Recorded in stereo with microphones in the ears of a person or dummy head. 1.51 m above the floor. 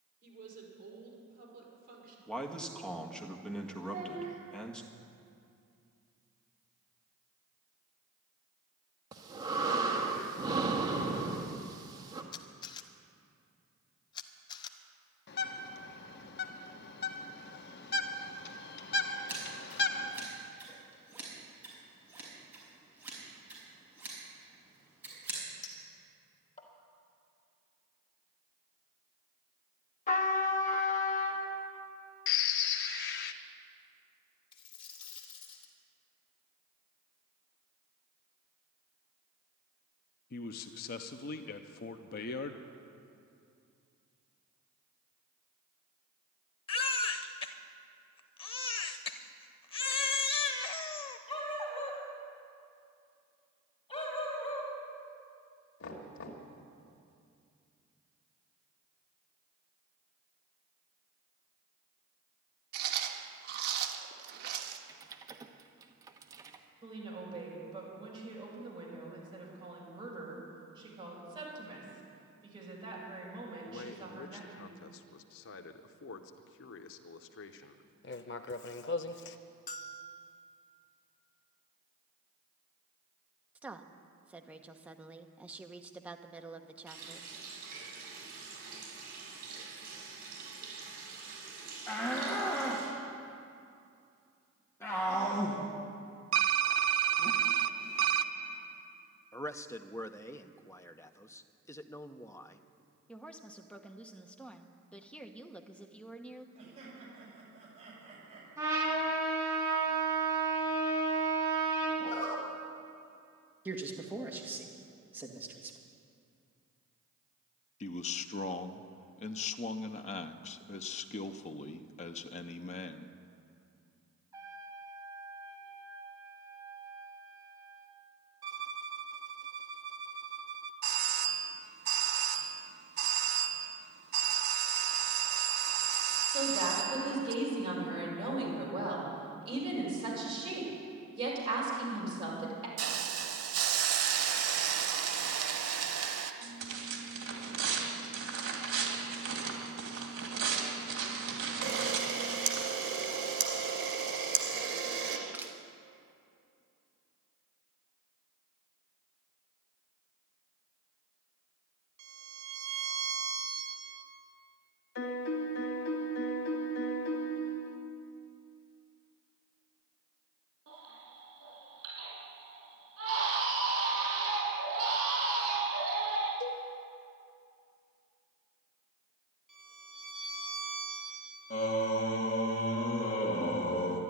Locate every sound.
0.2 s a woman speaking: 50° right (ahead or behind), 5 m
2.3 s a man speaking: 5° left (ahead or behind), 1.6 m
3.8 s a child speaking: 45° right (ahead or behind), 4 m
9.1 s breathing: 20° right (ahead or behind), 1.5 m
12.3 s a camera shutter: 25° left (ahead or behind), 0.9 m
15.3 s a bird: 60° left (ahead or behind), 1.0 m
19.3 s scissors: 10° right (ahead or behind), 5 m
25.6 s a clink: 40° left (ahead or behind), 3 m
30.1 s a trumpet: 45° left (ahead or behind), 1.5 m
32.3 s a bird: 60° left (ahead or behind), 0.7 m
34.5 s a dropped coin: 35° left (ahead or behind), 2 m
40.3 s a man speaking: 55° left (ahead or behind), 0.6 m
46.7 s a baby crying: 25° left (ahead or behind), 0.6 m
51.3 s a dog barking: 35° left (ahead or behind), 4 m
55.8 s knocking: 70° left (ahead or behind), 1.9 m
62.7 s chewing: 60° right (ahead or behind), 1.5 m
64.9 s typing on a keyboard: 20° right (ahead or behind), 1.1 m
66.8 s a woman speaking: 20° right (ahead or behind), 5.5 m
73.7 s a man speaking: 70° left (ahead or behind), 0.8 m
78.0 s writing: 50° left (ahead or behind), 0.7 m
79.7 s a bell: 35° left (ahead or behind), 0.6 m
83.5 s a woman speaking: 5° right (ahead or behind), 0.9 m
86.9 s a running tap: 50° right (ahead or behind), 6.5 m
91.9 s a shout: 15° left (ahead or behind), 1.7 m
96.3 s typing on a keyboard: 80° right, 0.6 m
99.3 s a man speaking: 20° left (ahead or behind), 0.7 m
103.1 s a woman speaking: 10° left (ahead or behind), 1.0 m
106.5 s laughter: 35° right (ahead or behind), 6 m
108.6 s a trumpet: 15° right (ahead or behind), 7 m
112.0 s a zipper: 45° left (ahead or behind), 3 m
113.7 s a man speaking: 10° right (ahead or behind), 1.9 m
117.8 s a man speaking: 45° left (ahead or behind), 0.7 m
124.3 s a trumpet: 15° right (ahead or behind), 1.9 m
128.4 s a violin: 20° right (ahead or behind), 0.6 m
130.8 s a doorbell: 55° right (ahead or behind), 0.8 m
136.3 s a woman speaking: 30° right (ahead or behind), 5.5 m
142.8 s a hiss: 85° right, 1.3 m
146.4 s tearing paper: 80° right, 3 m
151.6 s a camera shutter: 65° right (ahead or behind), 2.5 m
155.3 s crushing: 10° right (ahead or behind), 1.3 m
162.0 s a violin: 85° right, 1.9 m
164.9 s a piano: 70° left (ahead or behind), 1.4 m
170.7 s a baby crying: 80° right, 6 m
176.4 s a cowbell: 85° left, 1.8 m
179.5 s a violin: centre (ahead or behind), 5 m
181.5 s singing: 50° left (ahead or behind), 1.9 m